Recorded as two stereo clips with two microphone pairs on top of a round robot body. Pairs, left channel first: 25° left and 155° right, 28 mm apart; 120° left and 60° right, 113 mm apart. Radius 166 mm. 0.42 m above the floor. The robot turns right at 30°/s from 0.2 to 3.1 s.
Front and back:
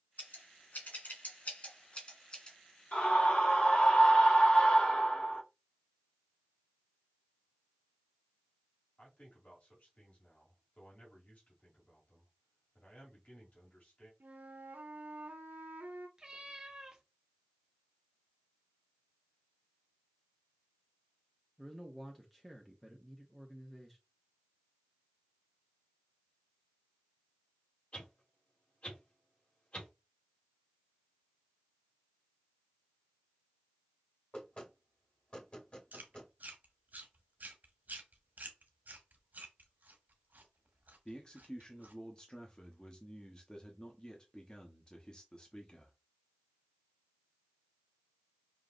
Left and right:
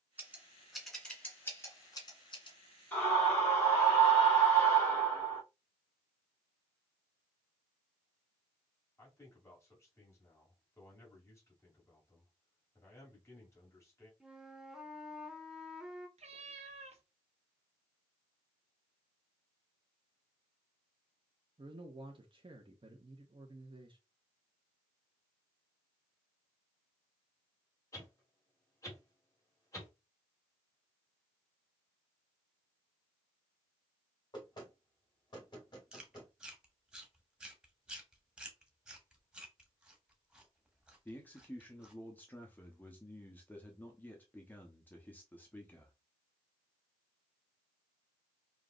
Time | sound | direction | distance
0.2 | scissors | 15° left | 1.6 m
2.9 | a scream | 55° left | 2.5 m
9.0 | a man speaking | 60° left | 2.5 m
14.2 | a flute | 145° right | 0.7 m
16.2 | a cat meowing | 85° right | 0.8 m
21.6 | a man speaking | 50° right | 1.1 m
27.9 | a whoosh | 65° left | 2.5 m
34.3 | knocking | 75° left | 2.5 m
35.9 | chewing | 145° right | 1.0 m
41.0 | a man speaking | 65° left | 1.1 m